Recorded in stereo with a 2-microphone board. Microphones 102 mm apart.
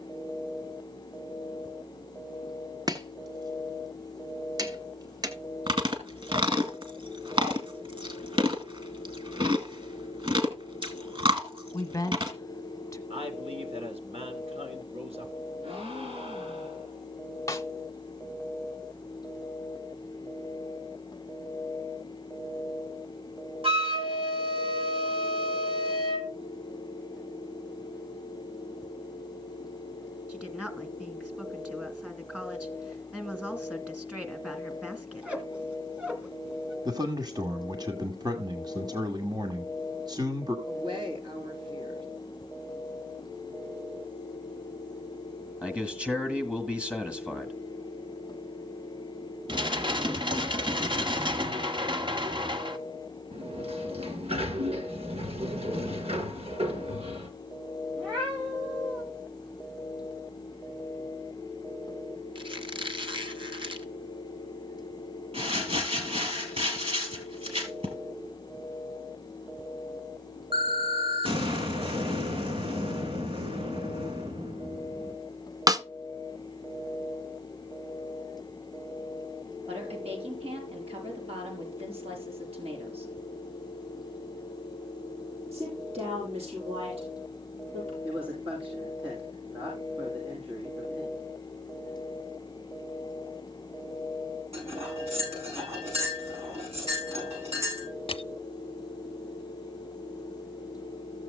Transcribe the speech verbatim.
We bet. I believe that as mankind grows up. She did not like being spoken to outside the college, and was also distraught about her basket. The thunderstorm, which had been threatening since early morning, soon brought away our fears. I guess Charity will be satisfied. Slices of tomatoes. Sit down, Mister White. It was a function intended, not for the injury of any.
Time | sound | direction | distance
2.9 | chopping | 40° right (ahead or behind) | 1.2 m
5.7 | chewing | 50° right (ahead or behind) | 2 m
11.7 | a woman speaking | 30° left (ahead or behind) | 1.0 m
13.1 | a man speaking | 70° right (ahead or behind) | 2.5 m
15.6 | a gasp | 70° right (ahead or behind) | 9 m
17.5 | a snare drum | 30° left (ahead or behind) | 0.8 m
23.6 | a flute | 60° right (ahead or behind) | 1.4 m
30.3 | a woman speaking | 10° right (ahead or behind) | 2.5 m
35.1 | a squeak | 15° right (ahead or behind) | 2.5 m
36.9 | a man speaking | 40° right (ahead or behind) | 1.3 m
40.7 | a woman speaking | 50° right (ahead or behind) | 3 m
45.6 | a man speaking | 10° right (ahead or behind) | 1.8 m
49.5 | dishes clattering | 50° right (ahead or behind) | 1.1 m
53.3 | a sliding door | 70° right (ahead or behind) | 1.7 m
58.0 | a cat meowing | 50° right (ahead or behind) | 5.5 m
62.4 | a squeak | 55° right (ahead or behind) | 1.2 m
65.3 | crumpling | 65° right (ahead or behind) | 3.5 m
70.5 | an explosion | 65° right (ahead or behind) | 3.5 m
75.7 | a snare drum | 35° right (ahead or behind) | 0.5 m
79.7 | a woman speaking | 70° right (ahead or behind) | 5 m
85.5 | a woman speaking | 75° right (ahead or behind) | 8 m
88.0 | a man speaking | 60° right (ahead or behind) | 7.5 m
94.5 | cutlery clinking | 75° right (ahead or behind) | 8.5 m
98.1 | crushing | 60° left (ahead or behind) | 0.6 m